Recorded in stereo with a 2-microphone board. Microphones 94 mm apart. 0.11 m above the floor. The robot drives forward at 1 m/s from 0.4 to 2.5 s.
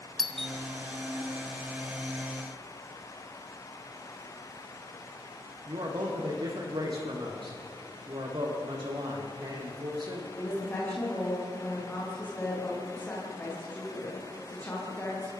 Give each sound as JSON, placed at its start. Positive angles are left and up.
{"t": 0.2, "sound": "a doorbell", "side_deg": 5, "distance_m": 1.6}
{"t": 5.7, "sound": "a man speaking", "side_deg": -55, "distance_m": 6.0}
{"t": 10.3, "sound": "a woman speaking", "side_deg": 20, "distance_m": 9.5}